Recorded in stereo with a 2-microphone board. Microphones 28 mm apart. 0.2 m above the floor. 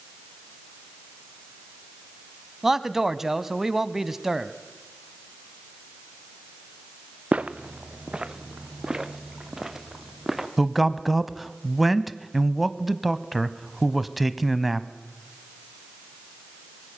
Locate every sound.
2.6 s a man speaking: 15° right (ahead or behind), 1.1 m
7.3 s footsteps: 50° right (ahead or behind), 1.2 m; by 10.5 s 10° right (ahead or behind), 2.5 m
10.6 s a man speaking: 5° right (ahead or behind), 1.0 m